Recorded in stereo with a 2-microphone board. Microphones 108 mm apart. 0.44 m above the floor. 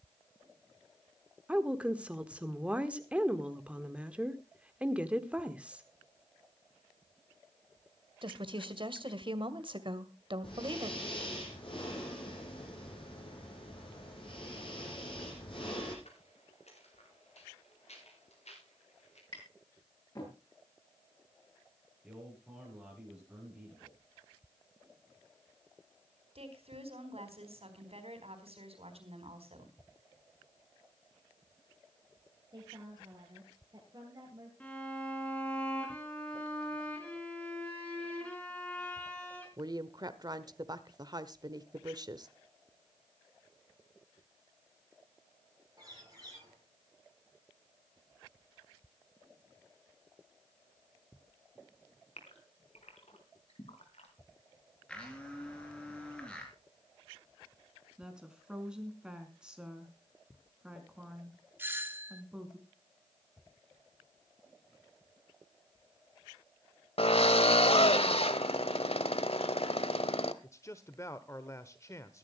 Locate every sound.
1.5 s a woman speaking: 10° right (ahead or behind), 1.4 m
8.2 s a woman speaking: 50° right (ahead or behind), 1.8 m
10.4 s breathing: 55° left (ahead or behind), 9.5 m
16.1 s footsteps: 85° left, 7 m; by 19.2 s 80° left, 10.5 m
19.3 s tapping: 40° left (ahead or behind), 9.5 m
22.0 s a man speaking: 5° right (ahead or behind), 8.5 m
26.4 s a woman speaking: 65° right (ahead or behind), 4 m
32.5 s a woman speaking: 35° right (ahead or behind), 9.5 m
34.6 s a violin: 10° left (ahead or behind), 5 m
39.6 s a woman speaking: 40° right (ahead or behind), 1.0 m
45.8 s a bird: 35° right (ahead or behind), 8.5 m
52.2 s a gasp: 80° left, 4.5 m
54.9 s a blender: 10° left (ahead or behind), 4.5 m
58.0 s a woman speaking: 5° right (ahead or behind), 4 m
61.6 s a doorbell: 20° right (ahead or behind), 1.2 m
67.0 s a drill: 65° left (ahead or behind), 1.2 m
70.4 s a man speaking: 30° left (ahead or behind), 1.1 m